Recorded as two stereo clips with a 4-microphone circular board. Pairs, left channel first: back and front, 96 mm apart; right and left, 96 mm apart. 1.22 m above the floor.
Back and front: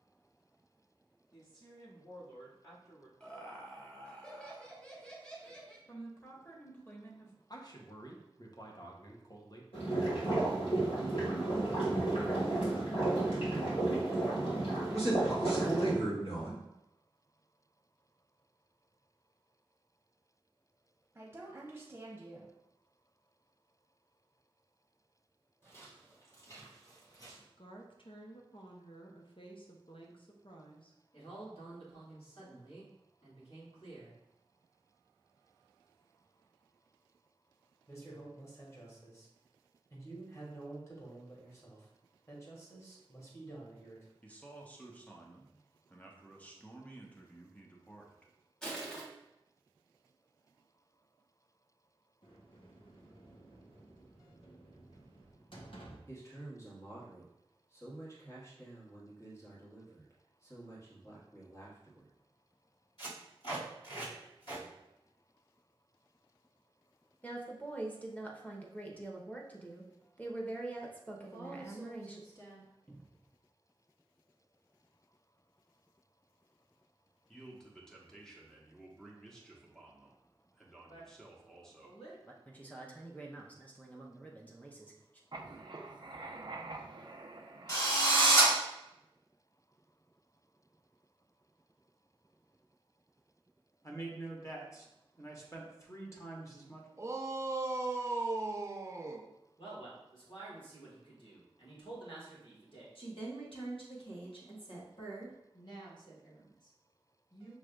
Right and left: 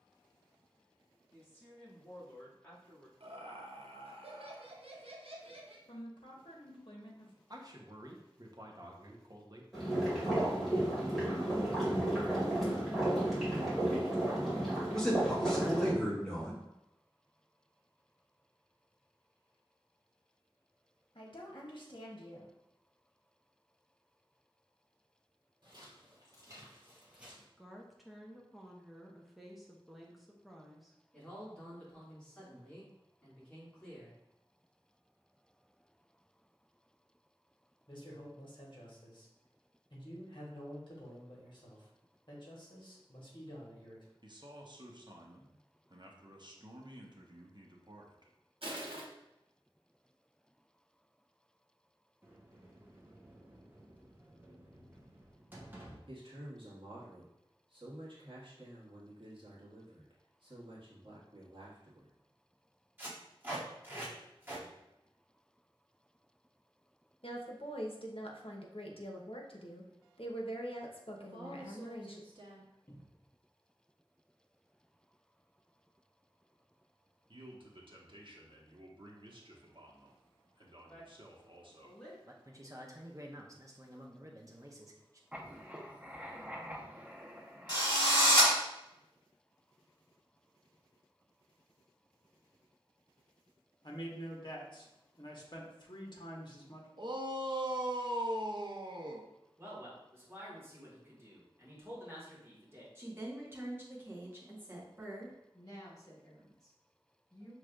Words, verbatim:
The Assyrian warlord afterward... From the proffered employment of... I should worry, replied Ogden coldly. Was it possible they heard not? I don't understand you. Garth turned upon her a face of blank surprise. It all dawned upon him suddenly and became clear. Mister Hope must have justice, and you have no one to blame but yourself. That justice must be done at your... He saw Sir Simon, and after a stormy interview, he departed. His terms are moderate. So much cash down when the goods are delivered, so much in blackmail afterward. Now, if the boys did not find a great deal of work to do, they were very outspoken in their admiration. Yield to the temptation, and you will bring mischief upon them, and on but yourself also. But when she saw a tiny grey mouse nestling among the ribbons and laces, she... I made no debts, and I spent three times as much. Oh! Well, well, the squire would see what he could do, and he told the master thief a day. She then returned to the cage and said, "Bird." Now, said Aramis, you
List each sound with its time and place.
1.3 s a woman speaking: 155° right, 2 m
3.2 s laughter: 100° left, 1.0 m
5.9 s a woman speaking: 115° right, 1.1 m
7.5 s a man speaking: 135° left, 0.7 m
9.7 s boiling: straight behind, 2 m
14.9 s a man speaking: 170° right, 1.9 m
21.1 s a woman speaking: 70° right, 0.8 m
25.6 s footsteps: 120° left, 2.5 m; by 27.5 s straight behind, 1.5 m
27.6 s a woman speaking: straight behind, 0.6 m
31.1 s a man speaking: 170° right, 2.0 m
37.9 s a man speaking: 120° right, 1.4 m
44.2 s a man speaking: 110° left, 0.8 m
48.6 s crushing: 95° left, 1.3 m
52.2 s a sliding door: 160° left, 0.8 m
56.1 s a man speaking: 120° left, 1.5 m
63.0 s tape being pulled: 160° left, 2.5 m
67.2 s a woman speaking: 105° right, 0.9 m
71.2 s a woman speaking: 125° left, 1.6 m
72.9 s a cupboard door: 110° right, 0.6 m
77.3 s a man speaking: 95° left, 1.0 m
80.9 s a man speaking: 170° right, 1.5 m
82.3 s a man speaking: 115° left, 0.6 m
85.3 s writing: 15° left, 0.6 m
87.7 s a drill: 130° right, 2 m
93.8 s a man speaking: 125° right, 1.1 m
97.0 s a shout: 60° left, 0.5 m
99.6 s a man speaking: 155° left, 1.7 m
103.0 s a woman speaking: 155° left, 1.3 m
105.5 s a woman speaking: 140° right, 1.3 m